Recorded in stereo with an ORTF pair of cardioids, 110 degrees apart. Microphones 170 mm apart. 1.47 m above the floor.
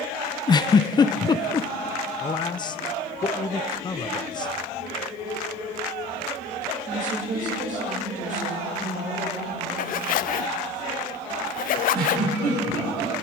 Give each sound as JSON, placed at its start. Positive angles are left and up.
{"t": 0.5, "sound": "a giggle", "azimuth_deg": 25, "distance_m": 0.9}
{"t": 2.2, "sound": "a man speaking", "azimuth_deg": 25, "distance_m": 1.4}
{"t": 6.9, "sound": "a woman speaking", "azimuth_deg": -50, "distance_m": 8.0}
{"t": 9.8, "sound": "a zipper", "azimuth_deg": 55, "distance_m": 0.5}
{"t": 11.9, "sound": "a giggle", "azimuth_deg": -70, "distance_m": 6.0}